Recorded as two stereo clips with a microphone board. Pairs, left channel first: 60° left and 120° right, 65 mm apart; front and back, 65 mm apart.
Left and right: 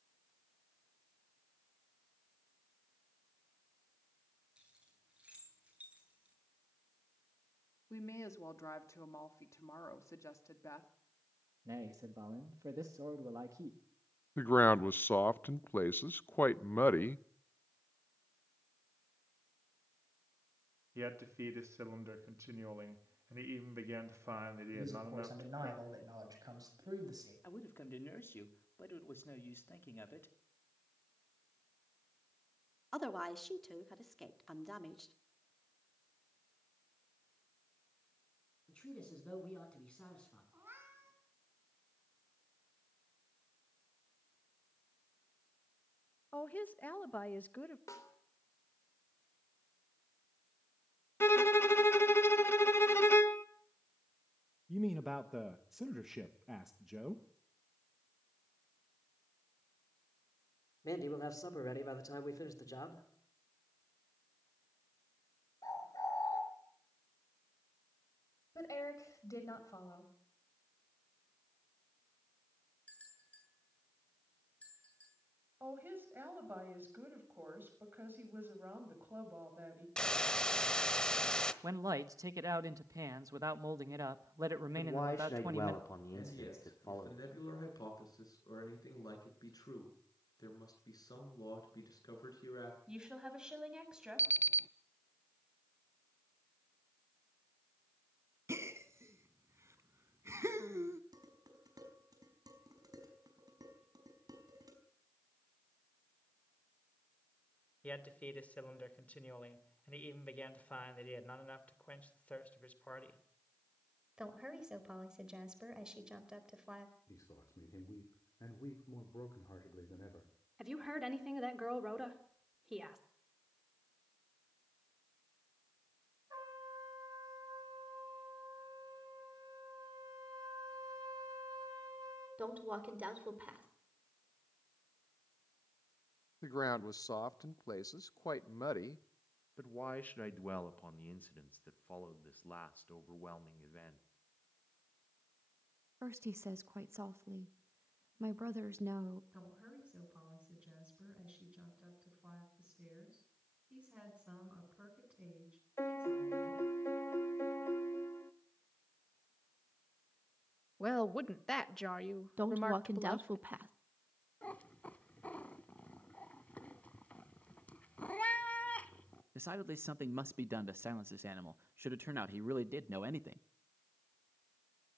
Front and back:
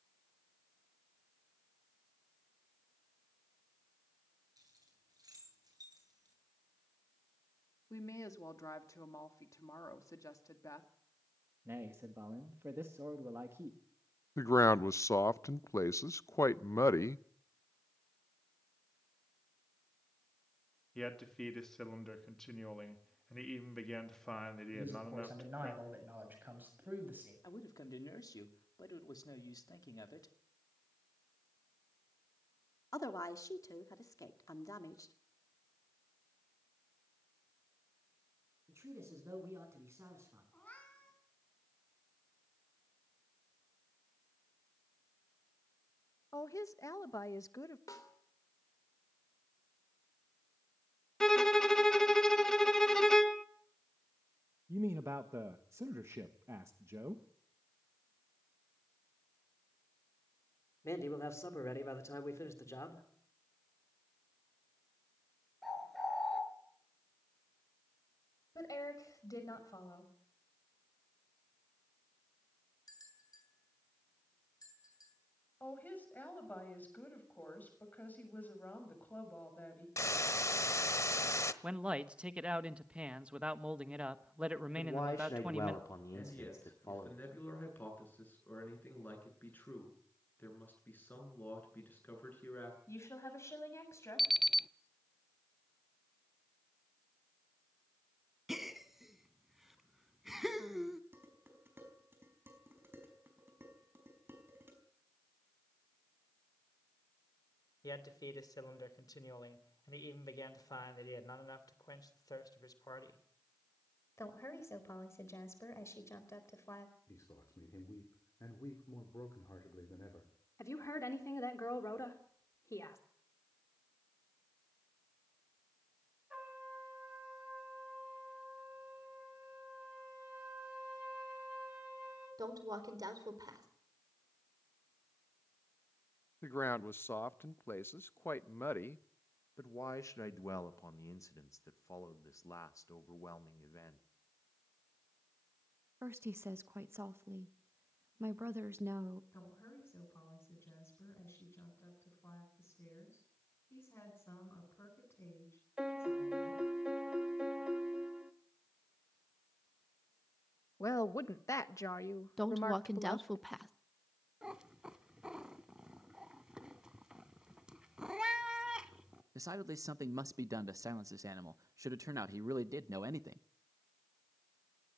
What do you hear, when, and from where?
4.6 s keys jangling: 165° left, 9 m; by 6.3 s 175° left, 9 m
7.9 s a woman speaking: 30° left, 2 m
11.7 s a man speaking: 135° right, 1.8 m
14.4 s a man speaking: 15° left, 0.5 m
20.9 s a man speaking: 85° right, 1.9 m
24.7 s a man speaking: 120° right, 7.5 m
27.4 s a man speaking: 10° left, 2.5 m
32.9 s a woman speaking: 25° right, 1.9 m
38.7 s a man speaking: 135° left, 9 m
40.5 s a cat meowing: 65° right, 5.5 m
46.3 s a woman speaking: 5° left, 1.0 m
47.9 s a snare drum: 25° left, 3.5 m
51.2 s a violin: 80° left, 1.0 m
54.7 s a man speaking: 155° left, 1.3 m
60.8 s a man speaking: 40° left, 3.5 m
65.6 s a bird: 85° left, 5.5 m
68.5 s a woman speaking: 30° left, 5.5 m
72.9 s a bell: 10° right, 8 m
75.6 s a woman speaking: 65° right, 7 m
80.0 s a hiss: 15° right, 1.1 m
81.6 s a man speaking: 110° right, 1.1 m
84.8 s a man speaking: 30° left, 1.8 m
86.1 s a man speaking: 60° left, 10 m
92.9 s a woman speaking: 40° right, 6 m
94.2 s an alarm clock: 90° left, 0.5 m
98.5 s a gasp: 95° right, 1.4 m
101.1 s dishes clattering: 125° right, 5 m
107.8 s a man speaking: 5° right, 2.5 m
114.2 s a woman speaking: 45° right, 4 m
117.1 s a man speaking: 35° left, 2.5 m
120.6 s a woman speaking: 35° right, 3 m
126.3 s a trumpet: 110° right, 6.5 m
132.4 s a woman speaking: 175° left, 4 m
136.4 s a man speaking: 50° left, 0.6 m
139.6 s a man speaking: 5° left, 1.1 m
146.0 s a woman speaking: 150° right, 1.2 m
149.3 s a woman speaking: 50° right, 9.5 m
155.8 s a piano: 105° left, 1.4 m
160.8 s a woman speaking: 20° right, 1.0 m
162.4 s a woman speaking: 90° right, 0.6 m
164.4 s a cat meowing: 110° left, 1.0 m
169.3 s a man speaking: 165° right, 0.5 m